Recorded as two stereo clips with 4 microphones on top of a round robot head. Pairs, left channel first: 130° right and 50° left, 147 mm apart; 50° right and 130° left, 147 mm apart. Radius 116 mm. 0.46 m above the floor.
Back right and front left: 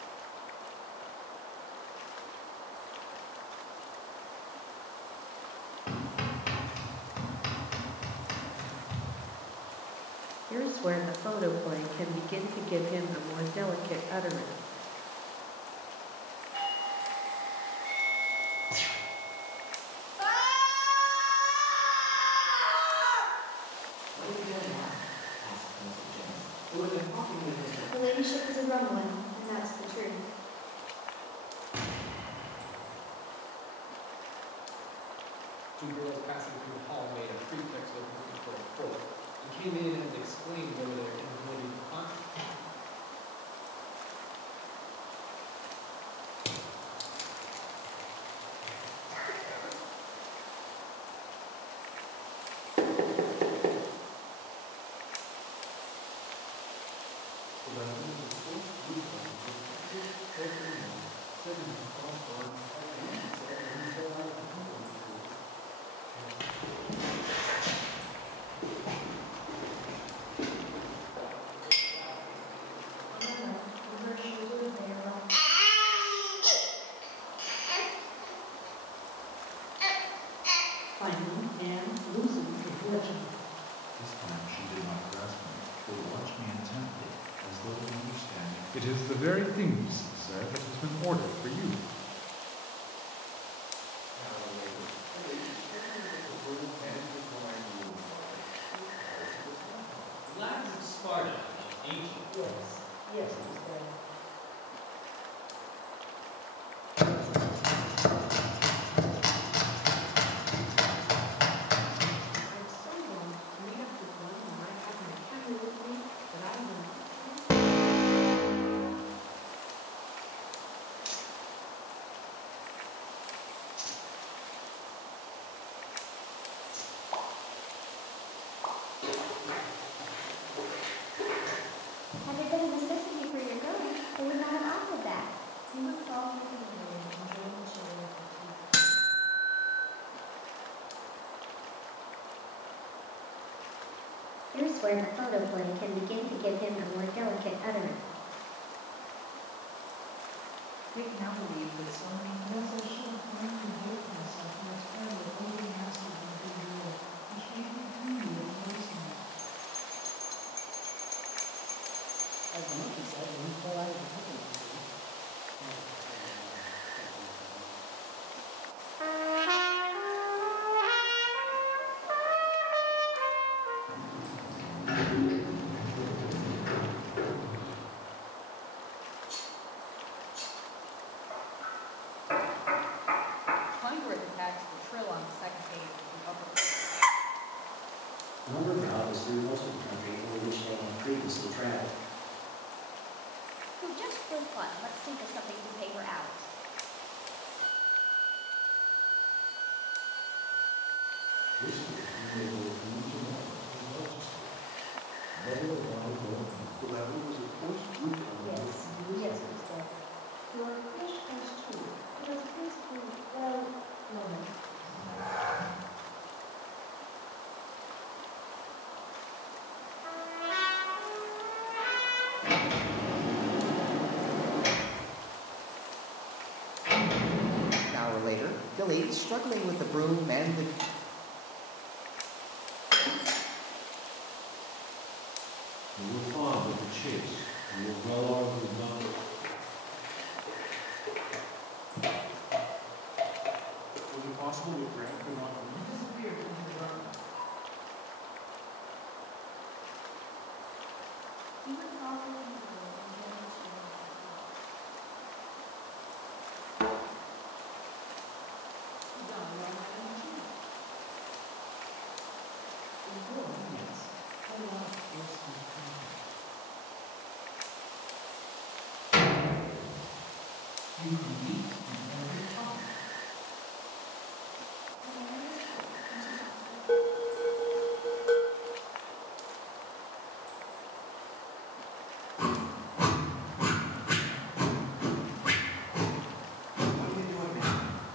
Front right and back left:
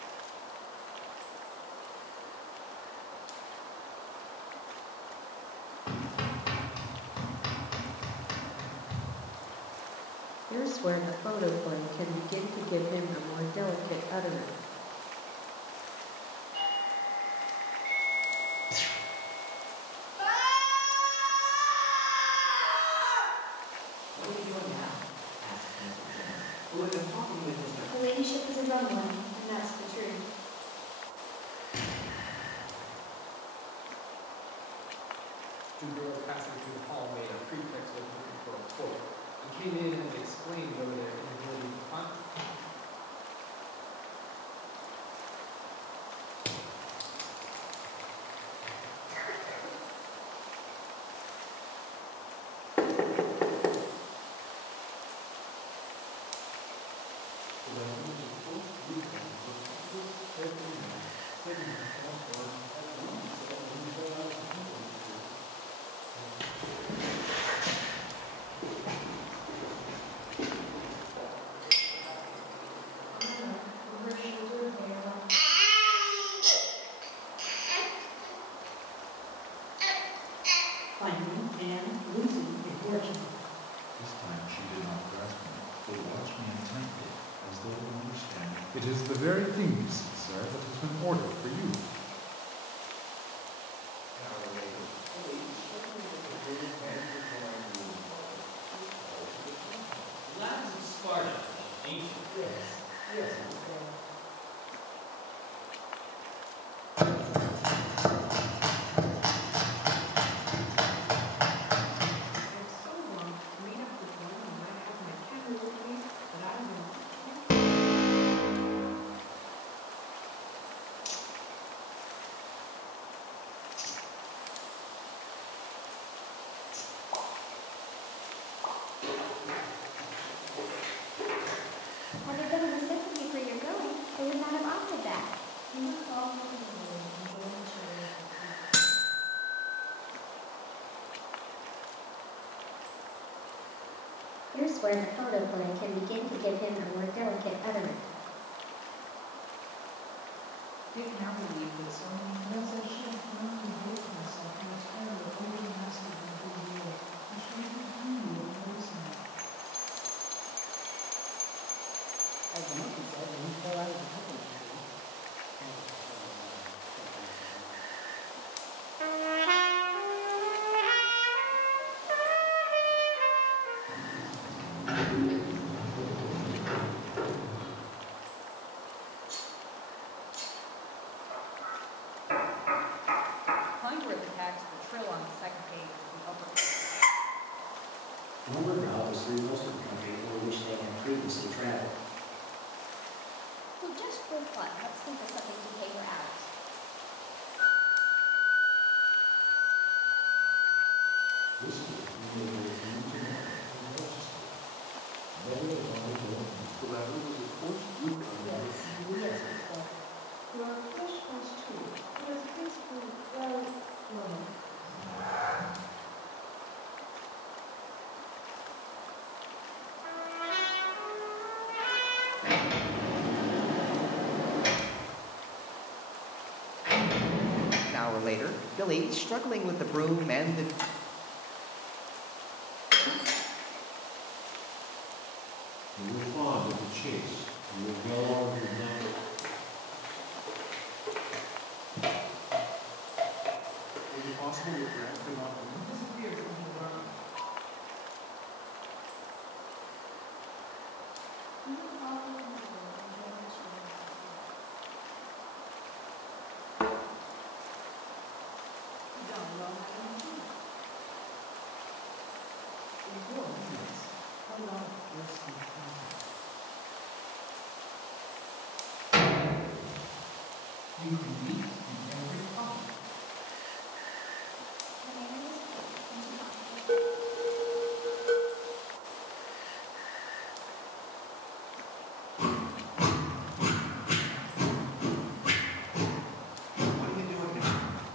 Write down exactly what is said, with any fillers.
Here's where the photoplay can begin to give him a more delicate utterance. What are you doing now? Asked Mister Jones, who had been talking with Mister The ladyship is a rum one, and that's the truth. Two girls passing through the hall made a pretext of looking for a book, and came in and exclaimed over their inability to concentrate. The fourth group of the protected carefully men said in the crossword, that the man said that he fell out of the window before. And Anna, were her shoulders bare off? Finally, Anne, losing her virginity. This time she did not grasp me, but watched me intently, as though understanding. It is the very thing, Missus Sir, that has been ordered for you. An hour later, a lady staring at the room and the drawing room carpet was called to the telephone. The lads of Sparta, ain't you? Yes, yes, Miss Bell. I've so longed to meet up with one when I had my camera with me that I've been picturing. Had there been a necessity for your going, I would not have offered that. We were crawled out of the room, enjoying each other for tea. Here's where the photoplay can begin to give him a more delicate utterance. Dick now believed that so many, or else I should have gone to avail myself my terror overmastered my goodwill, which made me greedy of noticing them. As the monkey said when he fell out of the coconut tree, added the troubled Martin, pointing at the ground. Klindworth attacks the trill on the second page with the upper. A number of goblins through most of the country over which they had previously traveled. So just for fun, let's think of something to pay her out. This year we may go with you to Marlow and Gloucester. Mother and I don't know. The latter was of course wicked on the yes. notion he was. Yes, Miss Beck. There are fresh costs too, but as a principle, well, none of that. An hour later, Billy, struggling with the broom and the... You were fond of the chase. You were well armed with number... Was it possible that Grant could not win? He disappeared into the darkness. We were crawling in the room, enjoying each other for tea. You jolly well had an achievement. Reward, yes, but without a first encounter. You compete in every hobby. Her manner was cold when she talked to me.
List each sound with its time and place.
5.9 s hammering: 105° right, 1.6 m
10.5 s a woman speaking: 15° right, 0.8 m
16.5 s a doorbell: 165° left, 3 m
18.7 s a gunshot: 30° right, 0.8 m
20.2 s a shout: 75° right, 1.8 m
24.1 s a man speaking: 170° left, 2 m
27.9 s a woman speaking: 80° right, 1.9 m
31.7 s an explosion: 30° right, 0.7 m
35.8 s a man speaking: 115° right, 1.6 m
42.1 s a microwave: 120° right, 1.4 m
46.4 s crushing: 120° right, 0.7 m
49.1 s a cough: 165° left, 3 m
52.8 s knocking: 30° left, 0.7 m
57.6 s a man speaking: 155° left, 2.5 m
62.7 s a man speaking: 145° left, 2 m
66.4 s footsteps: 170° right, 1.0 m; by 71.1 s 175° left, 4 m
71.2 s a clink: 150° left, 1.7 m
73.1 s a woman speaking: 175° left, 2.5 m
75.3 s a baby crying: 150° left, 1.1 m
81.0 s a woman speaking: 170° left, 1.7 m
84.0 s a man speaking: 175° left, 1.4 m
88.7 s a man speaking: 165° left, 0.7 m
94.1 s a man speaking: 155° right, 2.5 m
100.3 s a man speaking: straight behind, 1.8 m
102.3 s a woman speaking: 75° right, 1.7 m
107.0 s chopping: 150° right, 0.6 m
112.5 s a woman speaking: 65° right, 1.4 m
117.5 s an alarm: 60° right, 1.3 m
121.0 s crumpling: 30° right, 0.8 m
127.1 s a pop: 80° right, 2 m
129.0 s a rattle: 170° left, 1.6 m
132.3 s a woman speaking: 110° right, 1.2 m
135.7 s a woman speaking: 20° right, 1.4 m
138.7 s a buzzer: 130° right, 1.3 m
144.5 s a woman speaking: 15° right, 1.2 m
150.9 s a woman speaking: 90° right, 1.3 m
152.4 s a woman speaking: 85° left, 1.6 m
159.4 s a bell: 75° right, 0.7 m
162.5 s a man speaking: 65° left, 0.9 m
169.0 s a trumpet: 110° left, 0.6 m
173.9 s a sliding door: 140° right, 0.8 m
179.3 s a rattle: 145° left, 2.5 m
181.3 s hammering: 155° left, 2.5 m
183.8 s a woman speaking: straight behind, 0.9 m
186.6 s breathing: 35° right, 0.7 m
188.5 s a man speaking: 165° left, 2.0 m
193.8 s a woman speaking: 25° right, 1.0 m
197.6 s a flute: 10° left, 0.9 m
201.6 s a man speaking: 150° left, 1.9 m
206.8 s a man speaking: 20° left, 1.0 m
208.4 s a woman speaking: 70° right, 1.1 m
210.5 s a woman speaking: 170° right, 2.5 m
214.8 s a cat meowing: 145° left, 1.7 m
220.0 s a trumpet: 160° left, 3 m
222.4 s a sliding door: 175° right, 2 m
227.9 s a man speaking: 35° left, 0.7 m
230.8 s dishes clattering: 25° left, 0.6 m
232.9 s breaking glass: 65° right, 0.6 m
236.0 s a man speaking: 160° left, 3 m
239.0 s a rattle: 145° right, 1.0 m
244.1 s a man speaking: 5° left, 1.1 m
245.7 s a man speaking: 165° right, 2 m
247.3 s a bell: 145° right, 1.6 m
251.7 s a woman speaking: 20° right, 1.6 m
256.8 s a thud: 30° left, 0.7 m
259.1 s a woman speaking: 10° left, 1.2 m
263.1 s a man speaking: 65° left, 1.4 m
269.1 s a door slam: 165° right, 2 m
271.0 s a woman speaking: 155° right, 3 m
275.0 s a woman speaking: 10° left, 1.3 m
276.9 s dishes clattering: 155° left, 1.3 m
282.4 s a whoosh: 60° right, 1.5 m
287.0 s a man speaking: 160° left, 2 m